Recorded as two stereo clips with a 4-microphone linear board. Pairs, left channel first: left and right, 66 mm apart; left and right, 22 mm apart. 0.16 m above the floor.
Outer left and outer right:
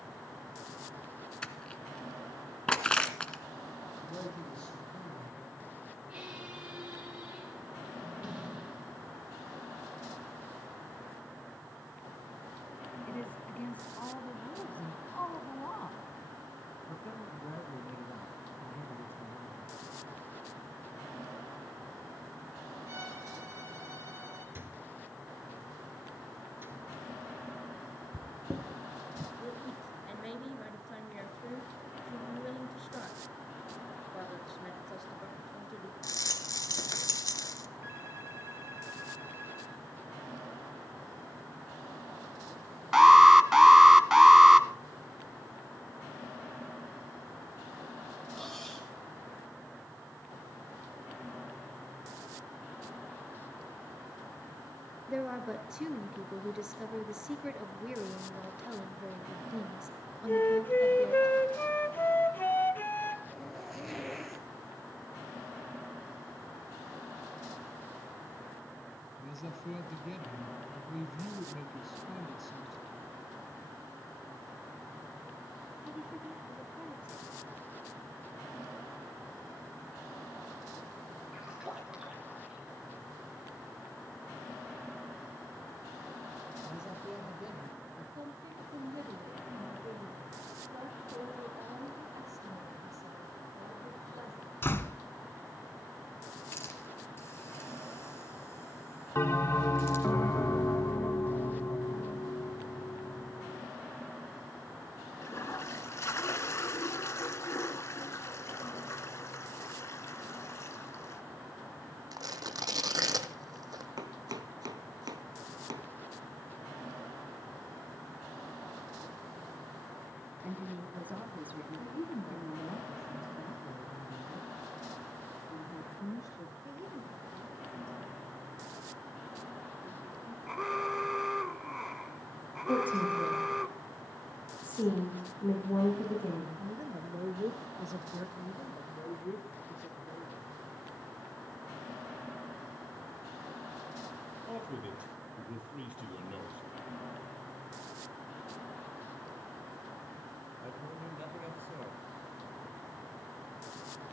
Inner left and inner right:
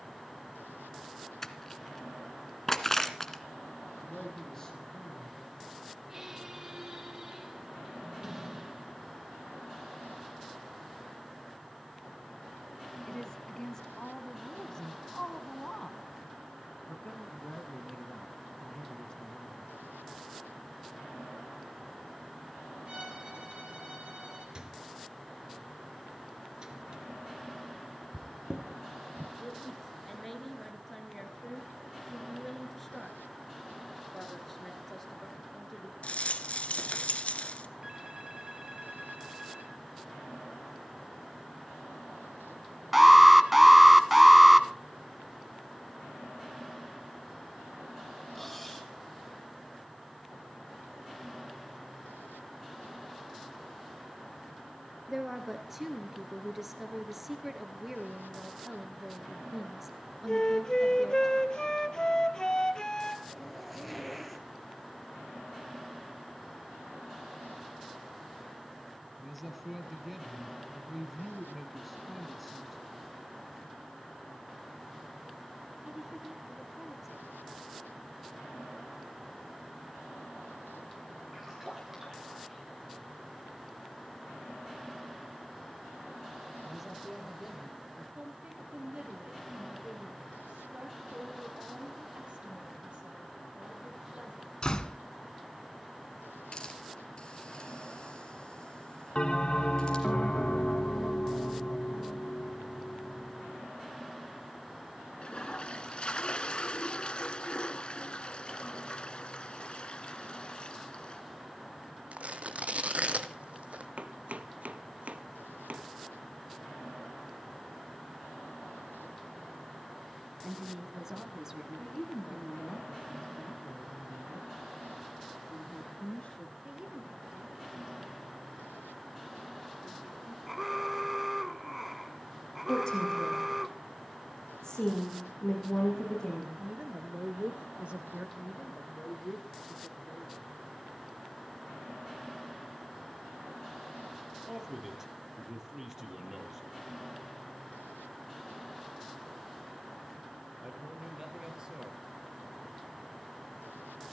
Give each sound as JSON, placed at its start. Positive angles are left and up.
{"t": 1.4, "sound": "crushing", "side_deg": 15, "distance_m": 1.6}
{"t": 4.0, "sound": "a man speaking", "side_deg": 15, "distance_m": 6.0}
{"t": 6.1, "sound": "a squeak", "side_deg": -25, "distance_m": 3.5}
{"t": 13.1, "sound": "a woman speaking", "side_deg": 20, "distance_m": 1.7}
{"t": 16.9, "sound": "a man speaking", "side_deg": 30, "distance_m": 1.3}
{"t": 22.9, "sound": "a violin", "side_deg": -45, "distance_m": 8.5}
{"t": 24.6, "sound": "a microwave", "side_deg": -35, "distance_m": 1.7}
{"t": 29.4, "sound": "a woman speaking", "side_deg": 5, "distance_m": 3.0}
{"t": 36.0, "sound": "a rattle", "side_deg": 60, "distance_m": 0.9}
{"t": 37.8, "sound": "a phone ringing", "side_deg": -40, "distance_m": 3.0}
{"t": 42.9, "sound": "an alarm", "side_deg": -10, "distance_m": 1.3}
{"t": 48.4, "sound": "cutlery clinking", "side_deg": 5, "distance_m": 3.0}
{"t": 55.1, "sound": "a woman speaking", "side_deg": -10, "distance_m": 2.5}
{"t": 60.3, "sound": "a flute", "side_deg": 30, "distance_m": 1.1}
{"t": 63.3, "sound": "a zipper", "side_deg": -5, "distance_m": 2.5}
{"t": 69.2, "sound": "a man speaking", "side_deg": 0, "distance_m": 1.6}
{"t": 75.8, "sound": "a woman speaking", "side_deg": -15, "distance_m": 3.0}
{"t": 81.3, "sound": "a splash", "side_deg": -10, "distance_m": 9.5}
{"t": 86.7, "sound": "a man speaking", "side_deg": -10, "distance_m": 5.5}
{"t": 88.2, "sound": "a woman speaking", "side_deg": -60, "distance_m": 5.0}
{"t": 94.6, "sound": "a door slam", "side_deg": 35, "distance_m": 1.0}
{"t": 96.5, "sound": "a hiss", "side_deg": 40, "distance_m": 3.5}
{"t": 99.2, "sound": "a bell", "side_deg": 40, "distance_m": 0.9}
{"t": 105.2, "sound": "a toilet flushing", "side_deg": 45, "distance_m": 0.5}
{"t": 112.1, "sound": "tearing paper", "side_deg": -70, "distance_m": 1.2}
{"t": 114.0, "sound": "chopping", "side_deg": -80, "distance_m": 0.8}
{"t": 120.4, "sound": "a woman speaking", "side_deg": -25, "distance_m": 1.8}
{"t": 121.8, "sound": "a woman speaking", "side_deg": 60, "distance_m": 3.5}
{"t": 126.6, "sound": "a woman speaking", "side_deg": -40, "distance_m": 3.5}
{"t": 130.5, "sound": "an alarm", "side_deg": -5, "distance_m": 1.2}
{"t": 132.7, "sound": "a woman speaking", "side_deg": 30, "distance_m": 9.0}
{"t": 136.6, "sound": "a woman speaking", "side_deg": -60, "distance_m": 2.0}
{"t": 138.4, "sound": "a woman speaking", "side_deg": 45, "distance_m": 4.0}
{"t": 144.5, "sound": "a man speaking", "side_deg": -20, "distance_m": 4.0}
{"t": 150.6, "sound": "a man speaking", "side_deg": -35, "distance_m": 3.5}